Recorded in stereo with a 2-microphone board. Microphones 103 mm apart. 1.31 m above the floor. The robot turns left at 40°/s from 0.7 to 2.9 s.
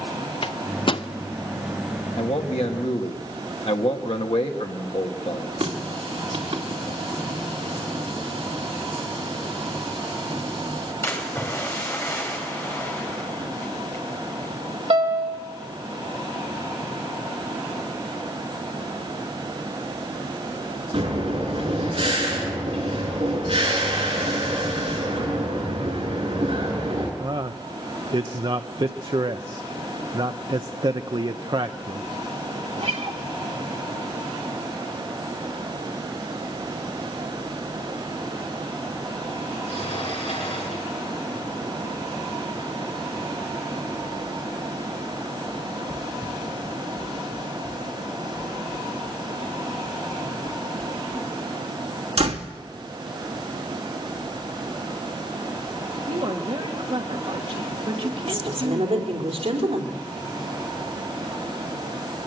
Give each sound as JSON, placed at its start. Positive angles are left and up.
{"t": 0.4, "sound": "a microwave", "side_deg": 60, "distance_m": 0.5}
{"t": 2.2, "sound": "a man speaking", "side_deg": 80, "distance_m": 2.0}
{"t": 5.6, "sound": "a running tap", "side_deg": -80, "distance_m": 2.5}
{"t": 11.0, "sound": "a splash", "side_deg": 25, "distance_m": 4.5}
{"t": 14.9, "sound": "a piano", "side_deg": -70, "distance_m": 3.5}
{"t": 20.9, "sound": "breathing", "side_deg": -65, "distance_m": 9.0}
{"t": 27.2, "sound": "a man speaking", "side_deg": -50, "distance_m": 0.7}
{"t": 32.7, "sound": "a guitar", "side_deg": -80, "distance_m": 1.7}
{"t": 39.7, "sound": "a sliding door", "side_deg": 85, "distance_m": 9.5}
{"t": 45.9, "sound": "footsteps", "side_deg": -25, "distance_m": 2.5}
{"t": 52.2, "sound": "a door slam", "side_deg": -85, "distance_m": 1.9}
{"t": 56.1, "sound": "a woman speaking", "side_deg": -65, "distance_m": 2.5}
{"t": 58.3, "sound": "a woman speaking", "side_deg": -85, "distance_m": 3.5}